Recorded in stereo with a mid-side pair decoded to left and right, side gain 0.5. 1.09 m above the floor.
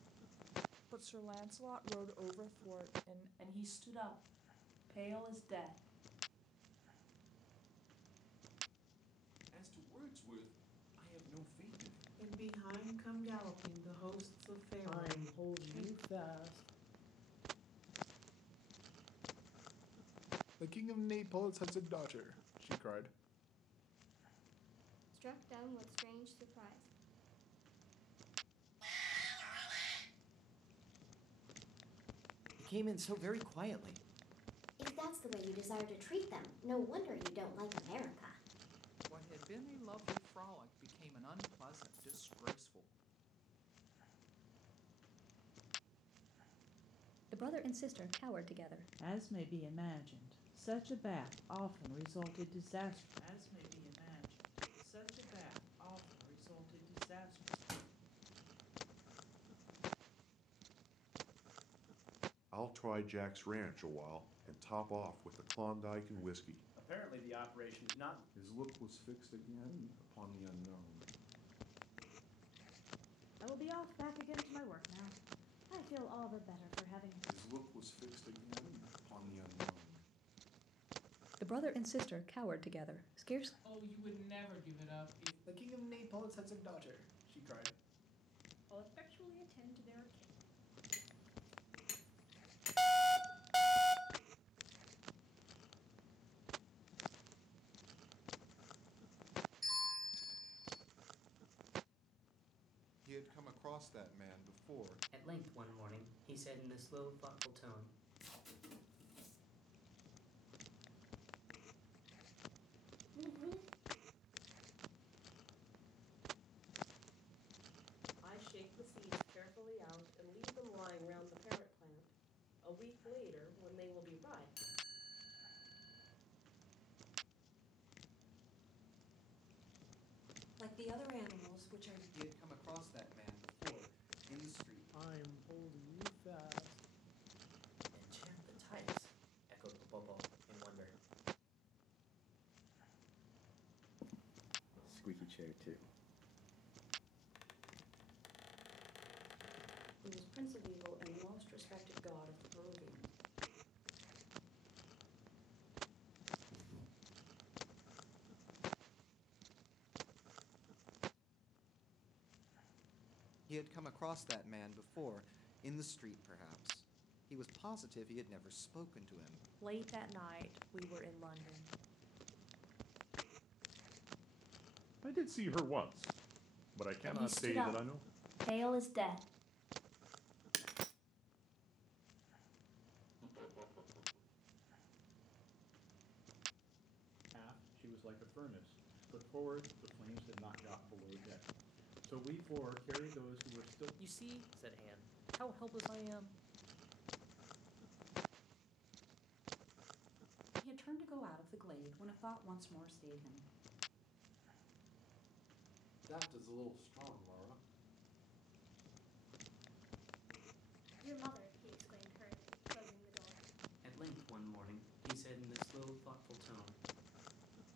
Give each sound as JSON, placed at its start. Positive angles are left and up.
{"t": 0.9, "sound": "a woman speaking", "azimuth_deg": -40, "distance_m": 0.5}
{"t": 3.4, "sound": "a woman speaking", "azimuth_deg": -20, "distance_m": 2.0}
{"t": 9.5, "sound": "a man speaking", "azimuth_deg": 0, "distance_m": 2.5}
{"t": 12.2, "sound": "a woman speaking", "azimuth_deg": 5, "distance_m": 4.0}
{"t": 14.8, "sound": "a man speaking", "azimuth_deg": 60, "distance_m": 1.2}
{"t": 20.6, "sound": "a man speaking", "azimuth_deg": 60, "distance_m": 0.6}
{"t": 25.1, "sound": "a woman speaking", "azimuth_deg": -65, "distance_m": 1.1}
{"t": 28.8, "sound": "a shout", "azimuth_deg": -55, "distance_m": 2.0}
{"t": 32.6, "sound": "a man speaking", "azimuth_deg": -30, "distance_m": 0.8}
{"t": 34.8, "sound": "a woman speaking", "azimuth_deg": 40, "distance_m": 3.0}
{"t": 39.1, "sound": "a woman speaking", "azimuth_deg": -15, "distance_m": 1.1}
{"t": 41.9, "sound": "a dropped coin", "azimuth_deg": 15, "distance_m": 3.0}
{"t": 47.3, "sound": "a woman speaking", "azimuth_deg": -50, "distance_m": 0.8}
{"t": 49.0, "sound": "a woman speaking", "azimuth_deg": 20, "distance_m": 0.7}
{"t": 53.2, "sound": "a woman speaking", "azimuth_deg": 45, "distance_m": 2.5}
{"t": 57.7, "sound": "a door slam", "azimuth_deg": 10, "distance_m": 4.0}
{"t": 62.5, "sound": "a man speaking", "azimuth_deg": -20, "distance_m": 0.9}
{"t": 66.8, "sound": "a man speaking", "azimuth_deg": 70, "distance_m": 1.6}
{"t": 68.3, "sound": "a man speaking", "azimuth_deg": 50, "distance_m": 1.0}
{"t": 73.4, "sound": "a woman speaking", "azimuth_deg": 70, "distance_m": 0.7}
{"t": 77.3, "sound": "a man speaking", "azimuth_deg": 50, "distance_m": 1.8}
{"t": 81.4, "sound": "a woman speaking", "azimuth_deg": -15, "distance_m": 0.8}
{"t": 83.6, "sound": "a woman speaking", "azimuth_deg": 25, "distance_m": 3.5}
{"t": 85.5, "sound": "a man speaking", "azimuth_deg": 25, "distance_m": 2.5}
{"t": 88.7, "sound": "a woman speaking", "azimuth_deg": 45, "distance_m": 1.8}
{"t": 90.9, "sound": "hammering", "azimuth_deg": 60, "distance_m": 2.0}
{"t": 92.8, "sound": "an alarm", "azimuth_deg": 0, "distance_m": 0.6}
{"t": 99.6, "sound": "a bell", "azimuth_deg": -5, "distance_m": 3.5}
{"t": 103.1, "sound": "a man speaking", "azimuth_deg": -50, "distance_m": 0.9}
{"t": 105.1, "sound": "a man speaking", "azimuth_deg": -20, "distance_m": 2.5}
{"t": 108.2, "sound": "tape being pulled", "azimuth_deg": 10, "distance_m": 3.5}
{"t": 113.2, "sound": "a child speaking", "azimuth_deg": -45, "distance_m": 0.7}
{"t": 118.2, "sound": "a woman speaking", "azimuth_deg": 35, "distance_m": 3.5}
{"t": 124.6, "sound": "a chime", "azimuth_deg": 60, "distance_m": 2.0}
{"t": 130.6, "sound": "a woman speaking", "azimuth_deg": 30, "distance_m": 3.0}
{"t": 132.1, "sound": "a man speaking", "azimuth_deg": 20, "distance_m": 2.0}
{"t": 134.9, "sound": "a man speaking", "azimuth_deg": 65, "distance_m": 0.7}
{"t": 137.9, "sound": "a man speaking", "azimuth_deg": -65, "distance_m": 2.0}
{"t": 144.0, "sound": "a squeak", "azimuth_deg": 55, "distance_m": 0.5}
{"t": 150.0, "sound": "a woman speaking", "azimuth_deg": -10, "distance_m": 3.0}
{"t": 156.5, "sound": "a thud", "azimuth_deg": 10, "distance_m": 2.5}
{"t": 163.5, "sound": "a man speaking", "azimuth_deg": 25, "distance_m": 0.6}
{"t": 169.6, "sound": "a woman speaking", "azimuth_deg": -25, "distance_m": 1.0}
{"t": 175.0, "sound": "a man speaking", "azimuth_deg": -5, "distance_m": 0.5}
{"t": 177.1, "sound": "a woman speaking", "azimuth_deg": 5, "distance_m": 1.9}
{"t": 180.5, "sound": "breaking glass", "azimuth_deg": -60, "distance_m": 0.6}
{"t": 183.2, "sound": "laughter", "azimuth_deg": -5, "distance_m": 2.0}
{"t": 187.3, "sound": "a man speaking", "azimuth_deg": -35, "distance_m": 1.3}
{"t": 194.0, "sound": "a man speaking", "azimuth_deg": -15, "distance_m": 0.9}
{"t": 200.6, "sound": "a woman speaking", "azimuth_deg": -5, "distance_m": 2.0}
{"t": 206.1, "sound": "a man speaking", "azimuth_deg": 45, "distance_m": 3.0}
{"t": 211.0, "sound": "a woman speaking", "azimuth_deg": 10, "distance_m": 2.0}
{"t": 213.8, "sound": "a man speaking", "azimuth_deg": 35, "distance_m": 2.0}